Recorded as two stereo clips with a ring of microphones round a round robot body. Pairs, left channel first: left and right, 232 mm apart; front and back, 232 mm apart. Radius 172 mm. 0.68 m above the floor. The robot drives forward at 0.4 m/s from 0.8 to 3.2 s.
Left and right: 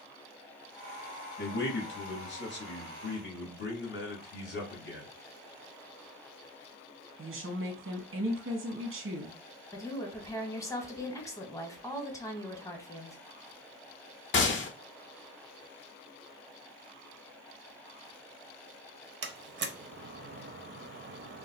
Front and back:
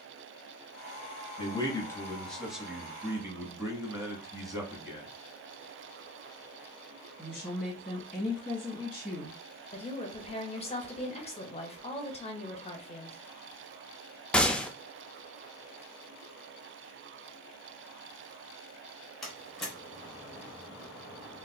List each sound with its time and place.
1.4 s a man speaking: 65° left, 1.4 m; by 5.1 s 110° left, 1.3 m
7.2 s a woman speaking: 95° right, 0.9 m
9.7 s a woman speaking: 25° left, 1.0 m
14.3 s a gunshot: 85° left, 0.6 m
19.2 s a door slam: 90° right, 0.5 m